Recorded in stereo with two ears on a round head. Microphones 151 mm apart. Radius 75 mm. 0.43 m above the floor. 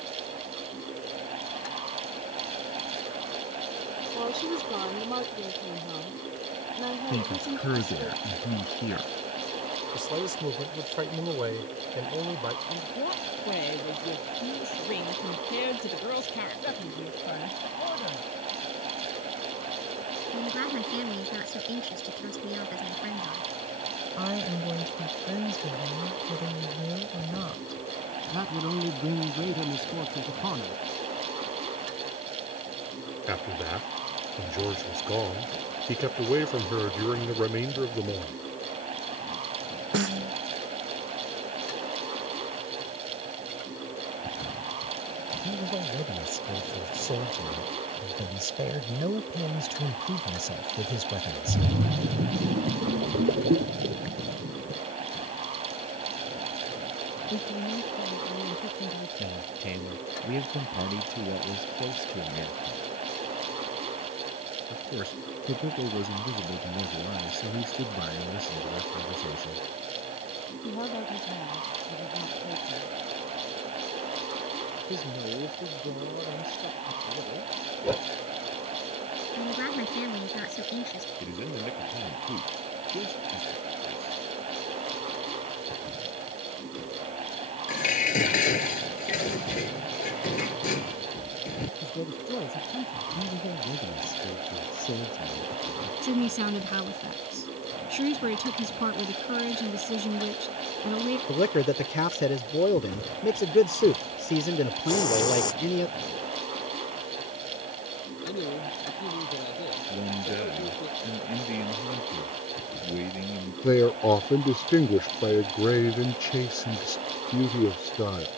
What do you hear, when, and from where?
4.1 s a woman speaking: 30° right (ahead or behind)
7.1 s a man speaking: 75° left (ahead or behind)
9.9 s a man speaking: 30° right (ahead or behind)
12.7 s a woman speaking: 60° left (ahead or behind)
16.6 s a woman speaking: 50° left (ahead or behind)
20.3 s a woman speaking: 50° right (ahead or behind)
24.2 s a woman speaking: 25° right (ahead or behind)
28.3 s a man speaking: 30° right (ahead or behind)
33.3 s a man speaking: 20° right (ahead or behind)
39.9 s a snare drum: 80° right
45.4 s a man speaking: 35° right (ahead or behind)
51.5 s a splash: 80° right
57.3 s a woman speaking: 50° left (ahead or behind)
59.2 s a man speaking: 55° right (ahead or behind)
64.7 s a man speaking: 60° right (ahead or behind)
70.6 s a woman speaking: 30° left (ahead or behind)
74.9 s a man speaking: 60° right (ahead or behind)
77.8 s a whoosh: 10° right (ahead or behind)
79.4 s a woman speaking: 70° left (ahead or behind)
81.2 s a man speaking: 40° right (ahead or behind)
87.7 s dishes clattering: 50° left (ahead or behind)
91.8 s a man speaking: 20° left (ahead or behind)
93.2 s a man speaking: 50° left (ahead or behind)
96.0 s a woman speaking: 40° right (ahead or behind)
101.3 s a man speaking: 40° left (ahead or behind)
104.9 s a hiss: 25° left (ahead or behind)
108.2 s a man speaking: 70° left (ahead or behind)
109.9 s a man speaking: 55° right (ahead or behind)
113.6 s a man speaking: 25° left (ahead or behind)